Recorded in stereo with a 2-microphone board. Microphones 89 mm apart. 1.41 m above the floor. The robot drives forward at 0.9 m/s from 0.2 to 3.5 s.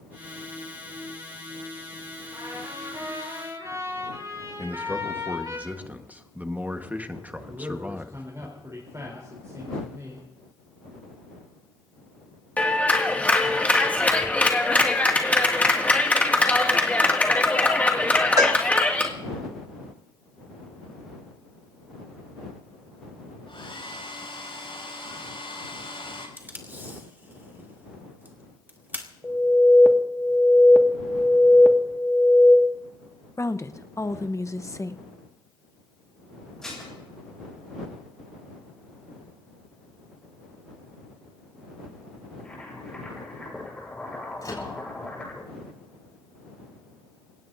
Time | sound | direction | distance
2.3 | a trumpet | 45° right (ahead or behind) | 7 m
4.6 | a man speaking | 20° right (ahead or behind) | 1.3 m
7.5 | a man speaking | 35° right (ahead or behind) | 3.5 m
12.6 | a clap | 15° left (ahead or behind) | 2 m
18.4 | a cowbell | 50° right (ahead or behind) | 2 m
23.5 | a hair dryer | 80° left | 7 m
26.4 | tape being pulled | 25° right (ahead or behind) | 2 m
29.2 | an alarm | 20° left (ahead or behind) | 1.8 m
33.4 | a woman speaking | 35° left (ahead or behind) | 0.9 m
36.6 | dishes clattering | 5° left (ahead or behind) | 7 m
42.4 | boiling | 10° left (ahead or behind) | 7.5 m
44.4 | a microwave | 45° left (ahead or behind) | 7 m